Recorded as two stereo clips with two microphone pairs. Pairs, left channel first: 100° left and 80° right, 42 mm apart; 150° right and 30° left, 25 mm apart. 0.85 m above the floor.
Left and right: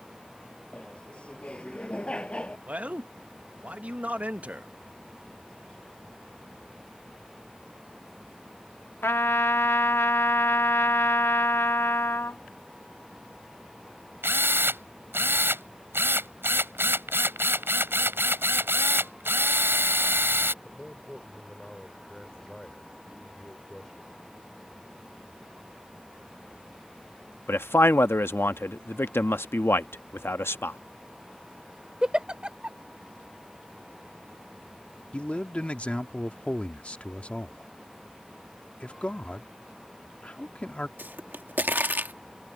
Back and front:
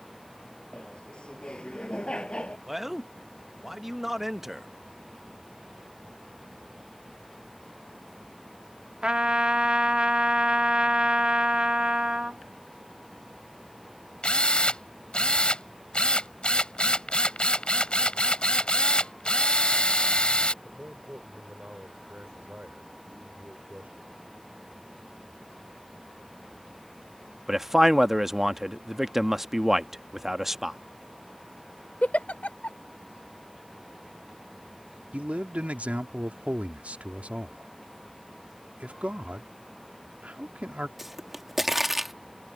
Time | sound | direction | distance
0.7 | laughter | 165° left | ?
2.7 | a man speaking | 40° right | ?
9.0 | a trumpet | 85° left | ?
14.2 | a drill | 100° right | ?
20.6 | a man speaking | 25° left | ?
27.5 | a man speaking | 110° left | ?
32.0 | a giggle | 145° right | ?
35.1 | a man speaking | 40° left | ?
41.0 | a pop | 50° right | ?